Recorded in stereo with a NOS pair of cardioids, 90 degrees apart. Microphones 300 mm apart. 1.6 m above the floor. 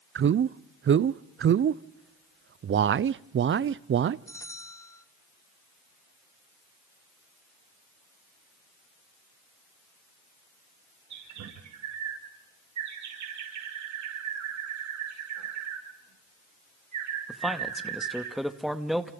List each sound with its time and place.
0.1 s a man speaking: 40° right, 0.7 m
4.3 s a bell: 10° left, 2.5 m
11.1 s a bird: 65° right, 6 m
17.3 s a man speaking: straight ahead, 1.8 m